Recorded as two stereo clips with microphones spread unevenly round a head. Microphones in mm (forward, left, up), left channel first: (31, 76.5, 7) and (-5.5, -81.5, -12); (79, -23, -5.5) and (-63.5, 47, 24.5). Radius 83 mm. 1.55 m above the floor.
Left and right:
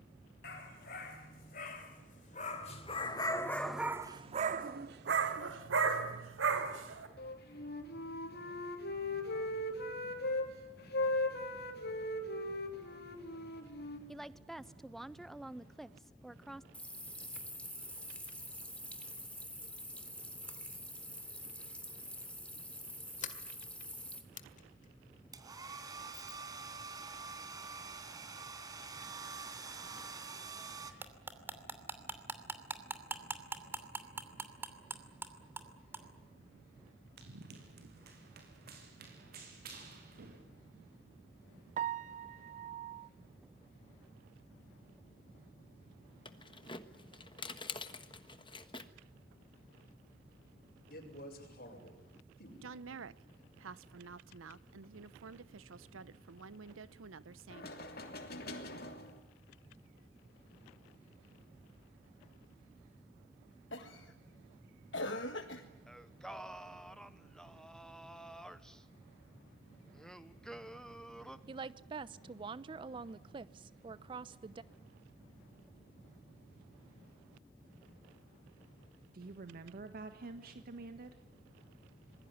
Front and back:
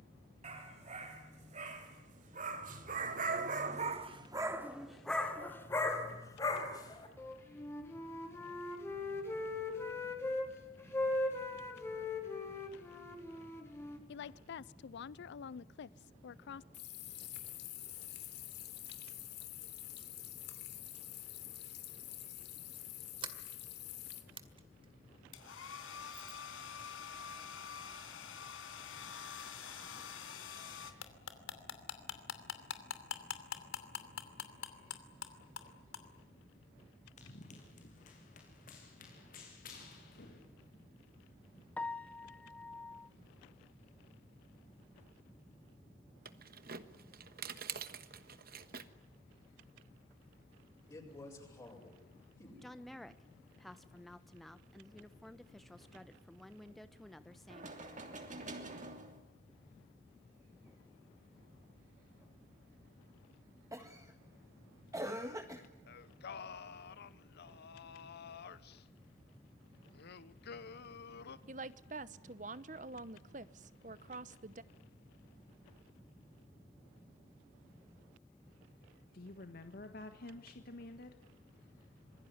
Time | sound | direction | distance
0.4 | a dog barking | 110° left | 5 m
7.2 | a flute | 50° left | 3.5 m
14.1 | a woman speaking | 10° right | 0.5 m
16.7 | a running tap | 5° right | 3 m
23.2 | a sliding door | 105° left | 2.0 m
25.3 | a hair dryer | 35° right | 3 m
31.0 | cutlery clinking | 25° right | 2.5 m
37.2 | running footsteps | 80° right | 4 m
41.8 | a piano | 120° right | 0.5 m
46.2 | keys jangling | 135° left | 1.3 m
50.9 | a man speaking | 40° left | 6 m
52.6 | a woman speaking | 120° right | 1.1 m
57.5 | knocking | 110° left | 3 m
63.7 | a cough | 85° left | 1.7 m
65.9 | singing | 10° right | 1.2 m
71.5 | a woman speaking | 170° right | 0.8 m
79.1 | a woman speaking | 65° right | 1.5 m